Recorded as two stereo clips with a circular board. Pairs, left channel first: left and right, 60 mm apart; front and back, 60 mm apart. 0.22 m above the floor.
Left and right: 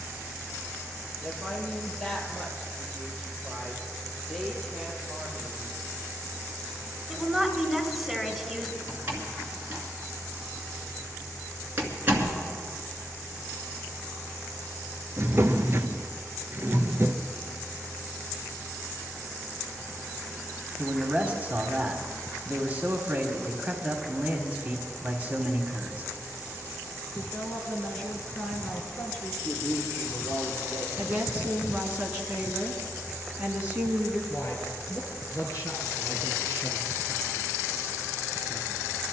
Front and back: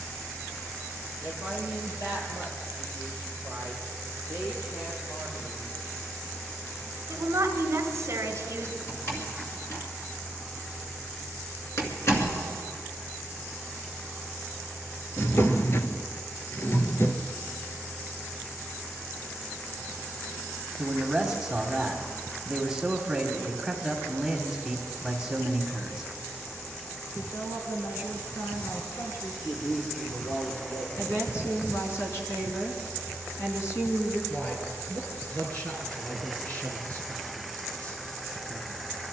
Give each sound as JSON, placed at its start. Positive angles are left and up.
{"t": 1.2, "sound": "a woman speaking", "azimuth_deg": 20, "distance_m": 5.5}
{"t": 7.1, "sound": "a woman speaking", "azimuth_deg": 180, "distance_m": 1.4}
{"t": 8.9, "sound": "a door slam", "azimuth_deg": -35, "distance_m": 2.5}
{"t": 15.2, "sound": "a drawer", "azimuth_deg": -45, "distance_m": 0.8}
{"t": 20.8, "sound": "a man speaking", "azimuth_deg": -100, "distance_m": 1.4}
{"t": 27.1, "sound": "a woman speaking", "azimuth_deg": 15, "distance_m": 3.0}
{"t": 29.4, "sound": "a man speaking", "azimuth_deg": -15, "distance_m": 5.5}
{"t": 31.0, "sound": "a woman speaking", "azimuth_deg": -30, "distance_m": 2.5}
{"t": 34.3, "sound": "a man speaking", "azimuth_deg": 55, "distance_m": 4.0}